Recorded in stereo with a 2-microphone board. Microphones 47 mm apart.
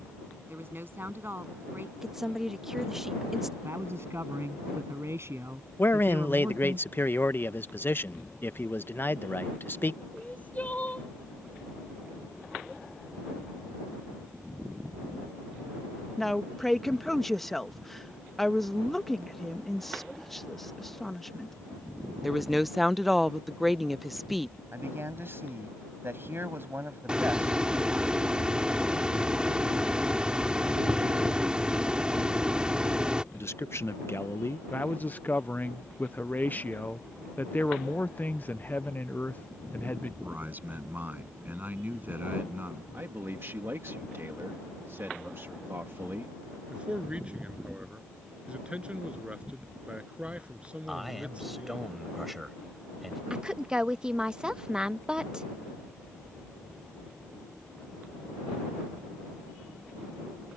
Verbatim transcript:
There was no sound at all that break. Get somebody to cure the sheep instantly. That was discovering, with the ratio. Wherein lay the great superiority of his position, if he was denied the right to speak. Now, pray compose yourself. I was looking at him in speechless astonishment. There was no sound at all but the grating of his speech. I began to see that here was one of the best. A description of Galilee. I was discovering, with Horatio, that there were more things in heaven and earth than had been. Rise meant mine, and I knew that I had none. I believe she likes you, Taylor, said Mercer thoughtfully. Before reaching him, however, his attention was arrested by a cry from someone. I am Stone Crusher. And I couldn't go with you myself, ma'am, but...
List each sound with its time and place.
0.5 s a woman speaking: 45° right (ahead or behind)
2.0 s a woman speaking: 10° right (ahead or behind)
3.6 s a man speaking: 60° right (ahead or behind)
5.8 s a man speaking: 45° left (ahead or behind)
10.1 s crying: 30° left (ahead or behind)
16.2 s a woman speaking: 5° left (ahead or behind)
22.2 s a woman speaking: centre (ahead or behind)
24.7 s a man speaking: 50° right (ahead or behind)
27.1 s a hiss: 20° right (ahead or behind)
33.3 s a man speaking: 60° left (ahead or behind)
34.7 s a man speaking: 40° left (ahead or behind)
40.2 s a man speaking: 40° right (ahead or behind)
42.9 s a man speaking: 55° right (ahead or behind)
46.7 s a man speaking: 25° right (ahead or behind)
50.9 s a man speaking: 5° right (ahead or behind)
53.3 s a woman speaking: 15° right (ahead or behind)